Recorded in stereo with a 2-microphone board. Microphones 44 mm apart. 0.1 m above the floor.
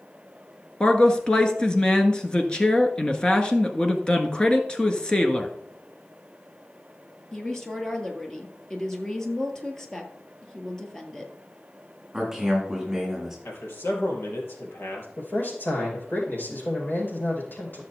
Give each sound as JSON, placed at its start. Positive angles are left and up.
{"t": 0.8, "sound": "a man speaking", "side_deg": 20, "distance_m": 1.2}
{"t": 7.3, "sound": "a woman speaking", "side_deg": 15, "distance_m": 1.8}
{"t": 12.1, "sound": "a man speaking", "side_deg": 0, "distance_m": 6.5}
{"t": 13.4, "sound": "a man speaking", "side_deg": 60, "distance_m": 3.5}
{"t": 15.2, "sound": "a man speaking", "side_deg": 50, "distance_m": 4.5}